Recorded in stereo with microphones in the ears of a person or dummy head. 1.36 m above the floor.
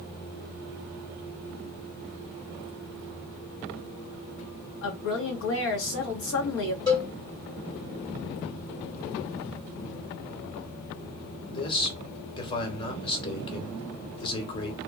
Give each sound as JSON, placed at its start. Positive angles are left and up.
{"t": 4.8, "sound": "a woman speaking", "side_deg": 75, "distance_m": 1.0}
{"t": 6.9, "sound": "a cowbell", "side_deg": 25, "distance_m": 0.9}
{"t": 11.5, "sound": "a man speaking", "side_deg": 25, "distance_m": 0.9}